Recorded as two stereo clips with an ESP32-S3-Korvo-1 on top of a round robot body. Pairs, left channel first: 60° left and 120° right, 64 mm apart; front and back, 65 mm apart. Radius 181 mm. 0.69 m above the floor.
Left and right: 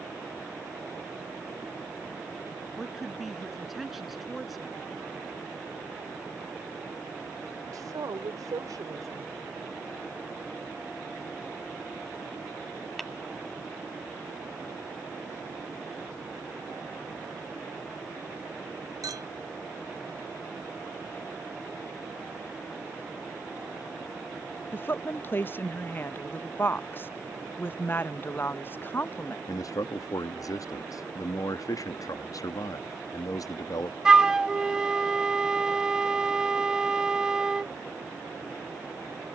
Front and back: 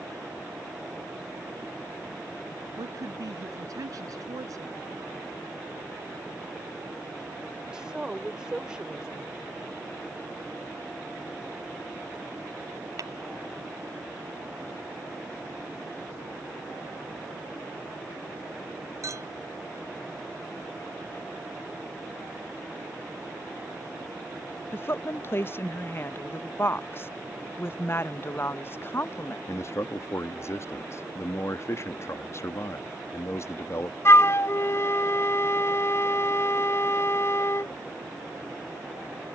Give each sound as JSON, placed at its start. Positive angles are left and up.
{"t": 2.8, "sound": "a woman speaking", "azimuth_deg": 150}
{"t": 7.6, "sound": "a woman speaking", "azimuth_deg": -100}
{"t": 13.0, "sound": "tapping", "azimuth_deg": 150}
{"t": 19.0, "sound": "a clink", "azimuth_deg": -140}
{"t": 24.7, "sound": "a woman speaking", "azimuth_deg": 25}
{"t": 29.5, "sound": "a man speaking", "azimuth_deg": 45}
{"t": 34.0, "sound": "a flute", "azimuth_deg": -40}